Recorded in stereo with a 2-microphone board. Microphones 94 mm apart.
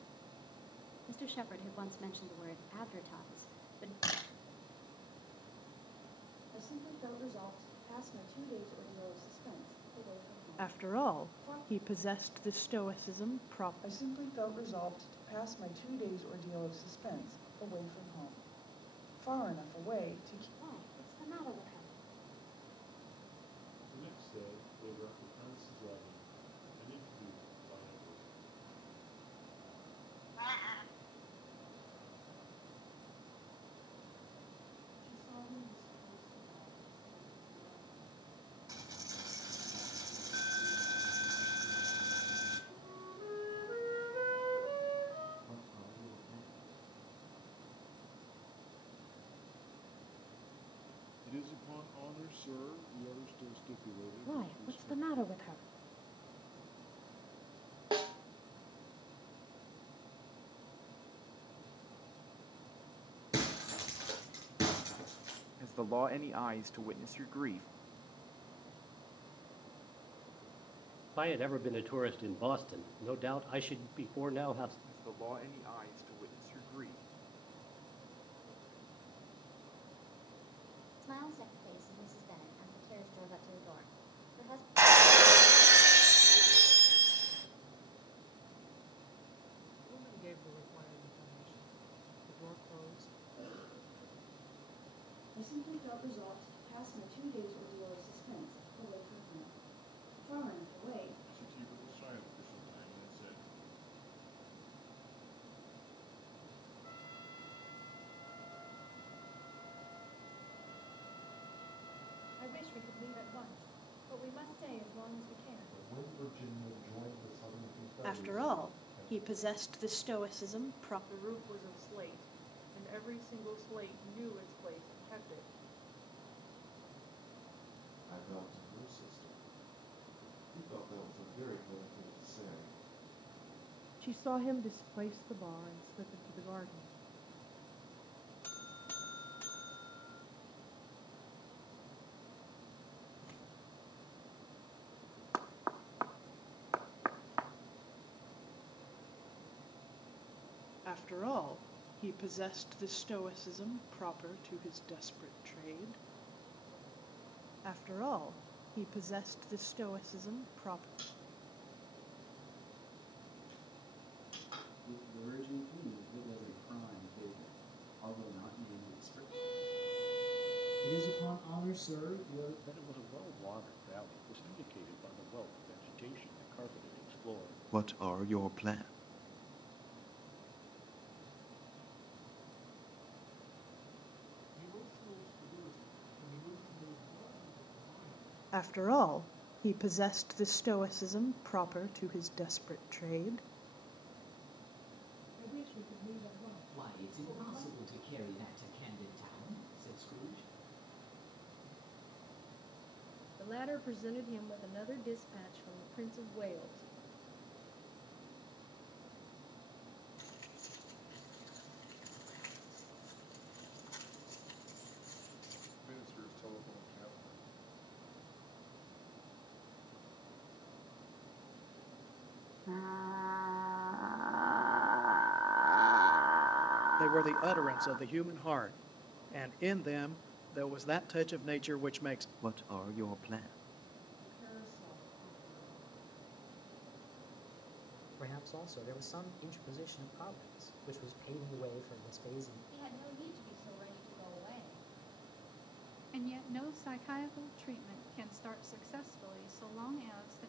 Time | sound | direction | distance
1.1 | a woman speaking | 20° left (ahead or behind) | 1.3 m
4.0 | a camera shutter | 40° left (ahead or behind) | 4 m
6.5 | a woman speaking | 65° right (ahead or behind) | 3 m
10.6 | a woman speaking | 20° left (ahead or behind) | 0.5 m
13.8 | a woman speaking | 40° left (ahead or behind) | 2.5 m
20.6 | a woman speaking | 10° right (ahead or behind) | 2.5 m
23.9 | a man speaking | 75° right (ahead or behind) | 7.5 m
30.4 | a cat meowing | 50° left (ahead or behind) | 1.4 m
35.0 | a woman speaking | 35° right (ahead or behind) | 6.5 m
38.7 | a dropped coin | 40° right (ahead or behind) | 2 m
42.7 | a flute | 75° right (ahead or behind) | 4 m
45.5 | a man speaking | 60° right (ahead or behind) | 4 m
51.2 | a man speaking | 15° right (ahead or behind) | 1.0 m
54.3 | a woman speaking | 10° left (ahead or behind) | 0.8 m
57.9 | a snare drum | 65° right (ahead or behind) | 1.4 m
63.3 | breaking glass | 40° right (ahead or behind) | 6.5 m
65.6 | a man speaking | 30° right (ahead or behind) | 0.6 m
71.2 | a man speaking | 15° right (ahead or behind) | 1.1 m
74.9 | a man speaking | 30° right (ahead or behind) | 1.4 m
81.0 | a woman speaking | 40° right (ahead or behind) | 3 m
84.8 | breaking glass | 30° right (ahead or behind) | 0.8 m
89.8 | a woman speaking | centre (ahead or behind) | 2 m
93.2 | a cough | 65° right (ahead or behind) | 9 m
95.3 | a woman speaking | 85° right | 7.5 m
101.3 | a man speaking | 80° right | 4.5 m
106.8 | a trumpet | 40° left (ahead or behind) | 3.5 m
112.4 | a woman speaking | 15° right (ahead or behind) | 2.5 m
115.7 | a man speaking | 35° right (ahead or behind) | 4 m
118.0 | a woman speaking | centre (ahead or behind) | 1.2 m
121.1 | a woman speaking | 35° right (ahead or behind) | 2.5 m
128.1 | a man speaking | 55° right (ahead or behind) | 9 m
134.0 | a woman speaking | 15° right (ahead or behind) | 0.6 m
138.4 | a buzzer | 25° left (ahead or behind) | 1.6 m
143.2 | tearing paper | 20° right (ahead or behind) | 6 m
145.3 | knocking | 35° right (ahead or behind) | 0.9 m
150.8 | a woman speaking | 5° left (ahead or behind) | 1.0 m
157.6 | a woman speaking | 30° right (ahead or behind) | 0.5 m
161.0 | a pop | 85° right | 7.5 m
164.8 | a man speaking | 75° right (ahead or behind) | 7 m
169.3 | a violin | 90° left | 0.8 m
170.8 | a man speaking | 40° left (ahead or behind) | 5 m
172.7 | a man speaking | 15° left (ahead or behind) | 1.2 m
177.7 | a man speaking | 5° right (ahead or behind) | 0.5 m
184.5 | a man speaking | 35° right (ahead or behind) | 7 m
188.5 | a woman speaking | 35° left (ahead or behind) | 0.6 m
195.4 | a woman speaking | 70° right (ahead or behind) | 7.5 m
196.7 | a man speaking | 55° right (ahead or behind) | 7 m
203.4 | a woman speaking | 5° left (ahead or behind) | 1.1 m
210.2 | keys jangling | 30° left (ahead or behind) | 4 m
215.8 | a man speaking | 5° left (ahead or behind) | 3.5 m
222.7 | frying | 45° right (ahead or behind) | 1.2 m
227.0 | a man speaking | centre (ahead or behind) | 0.5 m
232.4 | a man speaking | 20° right (ahead or behind) | 0.5 m
234.2 | a woman speaking | 30° right (ahead or behind) | 6 m
238.2 | a man speaking | 40° left (ahead or behind) | 1.6 m
242.7 | a woman speaking | 50° right (ahead or behind) | 5 m
246.1 | a woman speaking | 10° right (ahead or behind) | 1.2 m